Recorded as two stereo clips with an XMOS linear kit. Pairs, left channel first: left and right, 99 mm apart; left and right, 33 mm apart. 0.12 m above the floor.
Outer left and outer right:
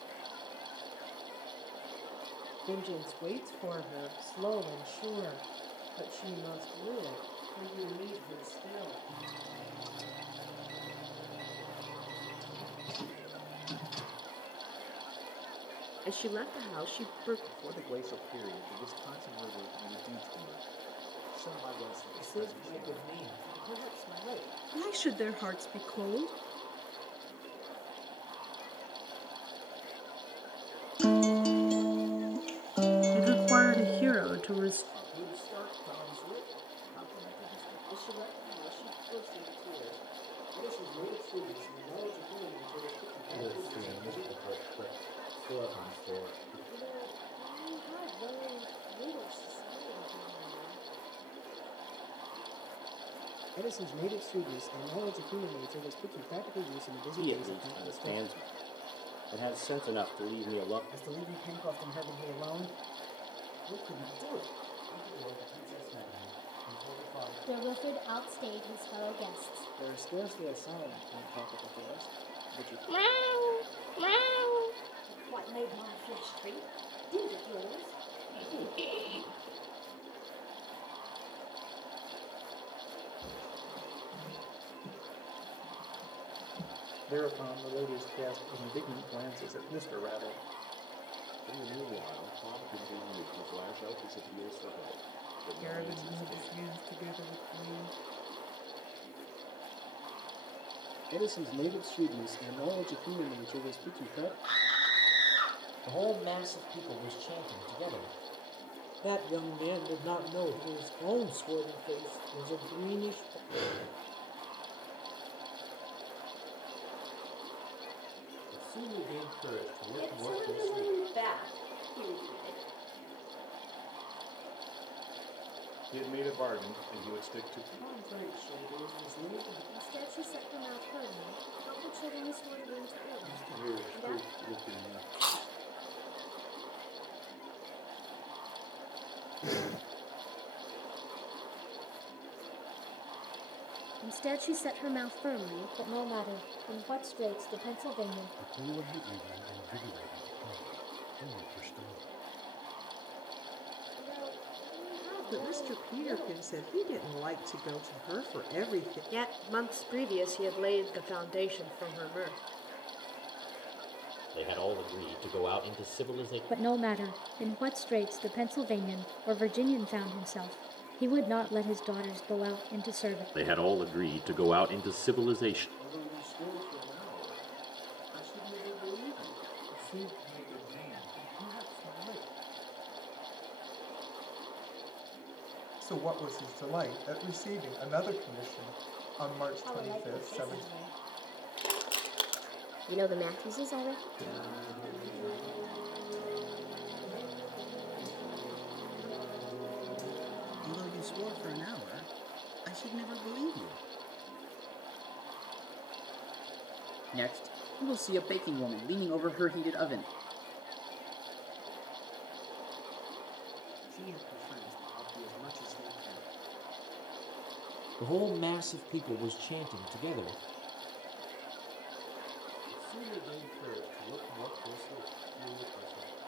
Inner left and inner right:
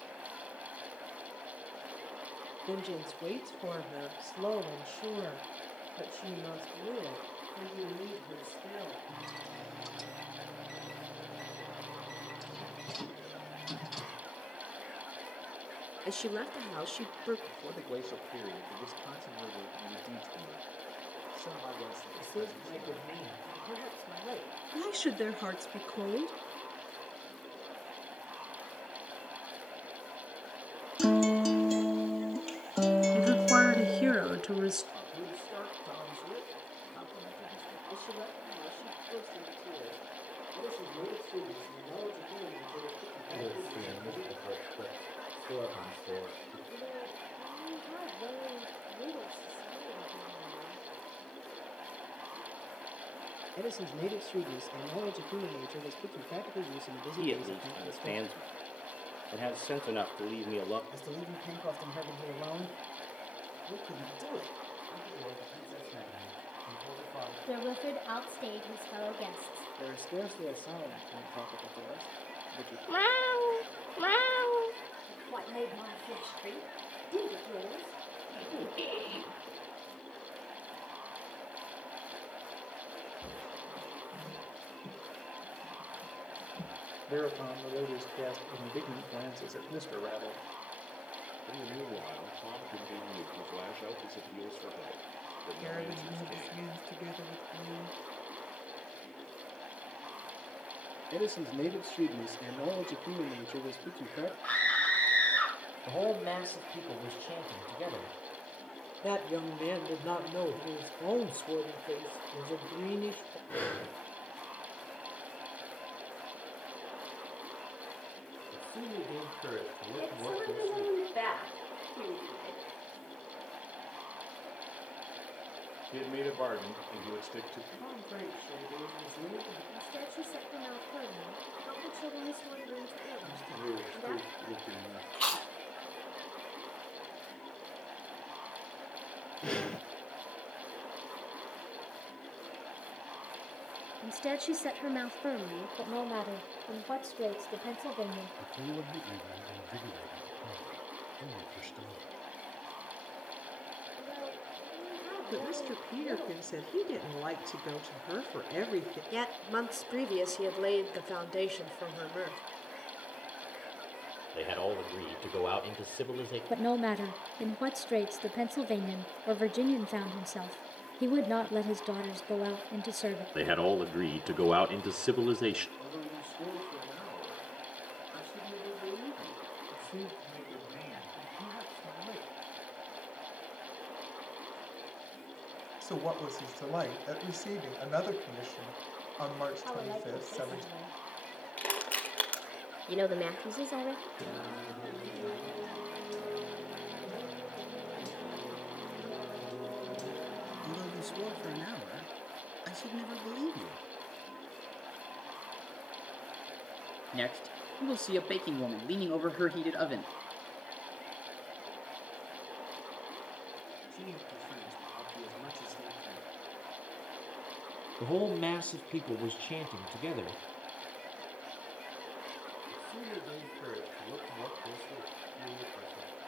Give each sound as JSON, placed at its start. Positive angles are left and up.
{"t": 2.7, "sound": "a woman speaking", "side_deg": 15, "distance_m": 3.5}
{"t": 9.1, "sound": "a microwave", "side_deg": 5, "distance_m": 3.5}
{"t": 16.1, "sound": "a woman speaking", "side_deg": 15, "distance_m": 1.1}
{"t": 17.5, "sound": "a man speaking", "side_deg": 30, "distance_m": 4.0}
{"t": 22.1, "sound": "a man speaking", "side_deg": 75, "distance_m": 5.0}
{"t": 24.7, "sound": "a woman speaking", "side_deg": 0, "distance_m": 1.7}
{"t": 31.0, "sound": "a guitar", "side_deg": 5, "distance_m": 2.0}
{"t": 33.1, "sound": "a woman speaking", "side_deg": -20, "distance_m": 1.7}
{"t": 34.9, "sound": "a man speaking", "side_deg": 55, "distance_m": 6.0}
{"t": 37.9, "sound": "a woman speaking", "side_deg": 70, "distance_m": 4.5}
{"t": 40.5, "sound": "a man speaking", "side_deg": 75, "distance_m": 7.0}
{"t": 43.3, "sound": "a man speaking", "side_deg": 70, "distance_m": 5.5}
{"t": 46.7, "sound": "a woman speaking", "side_deg": 55, "distance_m": 4.0}
{"t": 53.6, "sound": "a man speaking", "side_deg": 30, "distance_m": 2.5}
{"t": 57.2, "sound": "a man speaking", "side_deg": 45, "distance_m": 2.0}
{"t": 60.9, "sound": "a man speaking", "side_deg": 15, "distance_m": 4.0}
{"t": 64.9, "sound": "a man speaking", "side_deg": 70, "distance_m": 9.0}
{"t": 67.5, "sound": "a woman speaking", "side_deg": 50, "distance_m": 2.5}
{"t": 69.8, "sound": "a man speaking", "side_deg": 65, "distance_m": 2.5}
{"t": 72.9, "sound": "a cat meowing", "side_deg": 80, "distance_m": 0.6}
{"t": 75.1, "sound": "a woman speaking", "side_deg": 80, "distance_m": 9.5}
{"t": 78.3, "sound": "a squeak", "side_deg": 80, "distance_m": 2.0}
{"t": 83.2, "sound": "footsteps", "side_deg": 40, "distance_m": 0.6}
{"t": 87.1, "sound": "a man speaking", "side_deg": 25, "distance_m": 4.0}
{"t": 91.5, "sound": "a man speaking", "side_deg": 45, "distance_m": 3.0}
{"t": 95.6, "sound": "a woman speaking", "side_deg": 20, "distance_m": 2.0}
{"t": 101.1, "sound": "a man speaking", "side_deg": 50, "distance_m": 2.5}
{"t": 104.4, "sound": "a scream", "side_deg": 60, "distance_m": 3.5}
{"t": 105.9, "sound": "a man speaking", "side_deg": 65, "distance_m": 4.5}
{"t": 109.0, "sound": "a woman speaking", "side_deg": 60, "distance_m": 2.5}
{"t": 113.5, "sound": "breathing", "side_deg": 80, "distance_m": 8.5}
{"t": 118.5, "sound": "a man speaking", "side_deg": 60, "distance_m": 6.0}
{"t": 120.0, "sound": "a woman speaking", "side_deg": 80, "distance_m": 8.0}
{"t": 125.9, "sound": "a man speaking", "side_deg": 50, "distance_m": 5.0}
{"t": 127.7, "sound": "a woman speaking", "side_deg": 65, "distance_m": 8.0}
{"t": 129.7, "sound": "a woman speaking", "side_deg": 60, "distance_m": 5.5}
{"t": 133.2, "sound": "a man speaking", "side_deg": 0, "distance_m": 2.5}
{"t": 135.1, "sound": "chewing", "side_deg": 45, "distance_m": 4.5}
{"t": 139.4, "sound": "breathing", "side_deg": 35, "distance_m": 0.7}
{"t": 144.0, "sound": "a woman speaking", "side_deg": -25, "distance_m": 1.6}
{"t": 145.8, "sound": "a woman speaking", "side_deg": 50, "distance_m": 4.0}
{"t": 148.4, "sound": "a man speaking", "side_deg": 25, "distance_m": 1.8}
{"t": 153.9, "sound": "a woman speaking", "side_deg": 50, "distance_m": 5.0}
{"t": 155.3, "sound": "a woman speaking", "side_deg": 30, "distance_m": 1.6}
{"t": 159.1, "sound": "a woman speaking", "side_deg": 10, "distance_m": 1.4}
{"t": 164.3, "sound": "a man speaking", "side_deg": 60, "distance_m": 3.0}
{"t": 166.5, "sound": "a woman speaking", "side_deg": 5, "distance_m": 1.7}
{"t": 173.3, "sound": "a man speaking", "side_deg": -20, "distance_m": 1.1}
{"t": 175.8, "sound": "a man speaking", "side_deg": 75, "distance_m": 6.5}
{"t": 179.7, "sound": "a man speaking", "side_deg": 55, "distance_m": 8.0}
{"t": 185.8, "sound": "a woman speaking", "side_deg": 15, "distance_m": 5.0}
{"t": 189.7, "sound": "a woman speaking", "side_deg": 55, "distance_m": 8.0}
{"t": 191.6, "sound": "crushing", "side_deg": 60, "distance_m": 3.0}
{"t": 192.9, "sound": "a woman speaking", "side_deg": -35, "distance_m": 1.3}
{"t": 194.2, "sound": "singing", "side_deg": 35, "distance_m": 4.0}
{"t": 200.6, "sound": "a man speaking", "side_deg": 5, "distance_m": 1.3}
{"t": 207.1, "sound": "a man speaking", "side_deg": 30, "distance_m": 1.2}
{"t": 213.9, "sound": "a man speaking", "side_deg": 40, "distance_m": 6.0}
{"t": 218.0, "sound": "a man speaking", "side_deg": 45, "distance_m": 2.5}
{"t": 222.7, "sound": "a man speaking", "side_deg": 60, "distance_m": 3.5}